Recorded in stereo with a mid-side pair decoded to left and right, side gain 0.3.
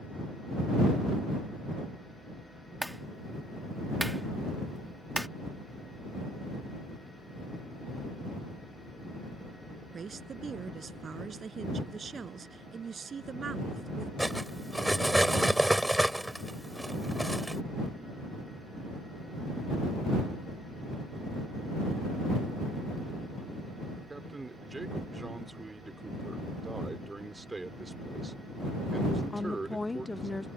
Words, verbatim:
Race the beard as far as the hinge of the shells, and you see the mouth with... Captain Jacob Jean Tweed de Cooper died during his stay at this place, and was interred on the point of Nurse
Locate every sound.
2.8 s a clap: 15° right
9.9 s a woman speaking: 60° right
14.2 s cutlery clinking: 15° right
24.1 s a man speaking: 30° right
29.3 s a woman speaking: 25° left